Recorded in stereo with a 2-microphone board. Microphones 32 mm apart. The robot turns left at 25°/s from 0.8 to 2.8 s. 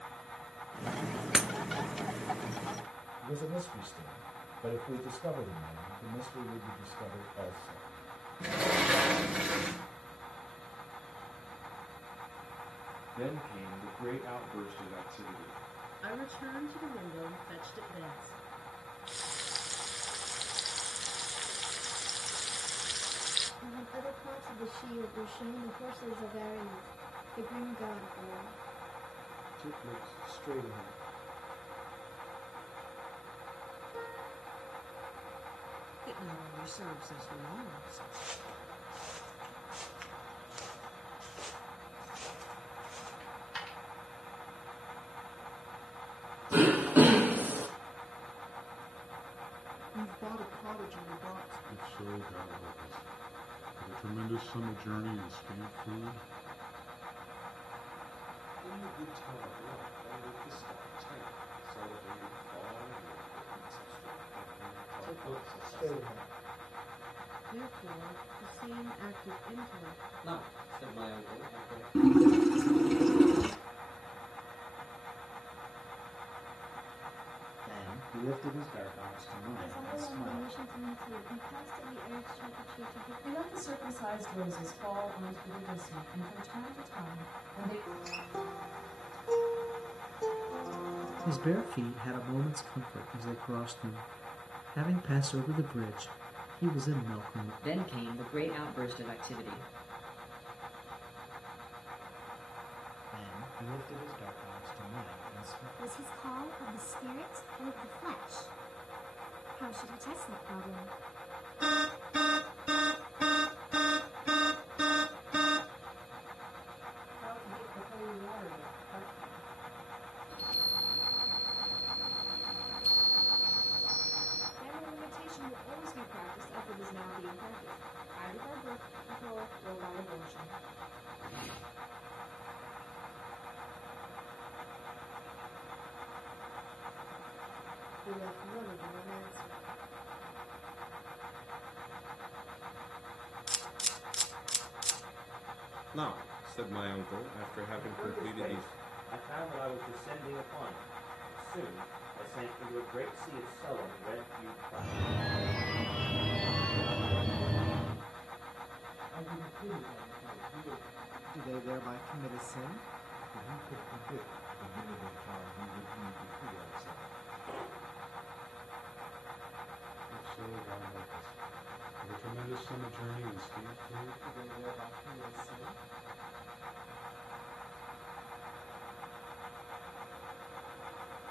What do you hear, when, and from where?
1.3 s breaking glass: 25° right (ahead or behind), 0.7 m; by 1.5 s 20° right (ahead or behind), 0.7 m
3.2 s a man speaking: 45° right (ahead or behind), 3.5 m
8.4 s a sliding door: 35° right (ahead or behind), 6.5 m
13.2 s a man speaking: 25° right (ahead or behind), 6 m
16.0 s a woman speaking: 45° right (ahead or behind), 2.5 m
19.1 s frying: 5° left (ahead or behind), 0.6 m
23.6 s a woman speaking: centre (ahead or behind), 3 m
29.6 s a man speaking: 10° right (ahead or behind), 2.5 m
33.9 s a piano: 25° right (ahead or behind), 5 m
36.1 s a woman speaking: 30° right (ahead or behind), 1.5 m
38.1 s footsteps: 30° right (ahead or behind), 2.5 m; by 43.1 s centre (ahead or behind), 5 m
43.2 s a dropped coin: centre (ahead or behind), 5.5 m
46.5 s throat clearing: 75° right (ahead or behind), 1.8 m
49.9 s a woman speaking: centre (ahead or behind), 1.9 m
51.7 s a man speaking: 20° left (ahead or behind), 1.4 m
58.6 s a man speaking: 10° right (ahead or behind), 6 m
65.0 s a man speaking: 25° left (ahead or behind), 5.5 m
67.5 s a woman speaking: 45° right (ahead or behind), 1.4 m
70.2 s a man speaking: 20° left (ahead or behind), 4.5 m
72.0 s a splash: 5° left (ahead or behind), 1.3 m
77.7 s a man speaking: 10° right (ahead or behind), 8.5 m
79.6 s a woman speaking: 15° left (ahead or behind), 3 m
83.2 s a woman speaking: 10° right (ahead or behind), 6.5 m
87.9 s a guitar: centre (ahead or behind), 1.0 m
91.2 s a man speaking: 20° right (ahead or behind), 1.3 m
97.6 s a man speaking: 45° left (ahead or behind), 2 m
103.1 s a man speaking: 5° left (ahead or behind), 3 m
105.8 s a woman speaking: 20° left (ahead or behind), 1.1 m
111.6 s an alarm: 35° right (ahead or behind), 1.2 m
117.2 s a woman speaking: 10° left (ahead or behind), 8 m
120.3 s a chime: 50° left (ahead or behind), 2 m
124.6 s a woman speaking: 10° left (ahead or behind), 3.5 m
131.1 s a whoosh: 50° left (ahead or behind), 2.5 m
138.1 s a woman speaking: 45° left (ahead or behind), 3.5 m
143.5 s a camera shutter: 20° left (ahead or behind), 1.1 m
145.9 s a man speaking: 15° right (ahead or behind), 1.9 m
147.8 s a man speaking: 20° right (ahead or behind), 5 m
154.7 s a phone ringing: 25° left (ahead or behind), 6.5 m
159.1 s a woman speaking: 10° left (ahead or behind), 7.5 m
161.3 s a man speaking: 10° right (ahead or behind), 1.2 m
163.3 s a man speaking: 5° right (ahead or behind), 5.5 m
167.5 s knocking: 25° left (ahead or behind), 8.5 m
170.1 s a man speaking: 5° right (ahead or behind), 3.5 m
174.2 s a man speaking: centre (ahead or behind), 6.5 m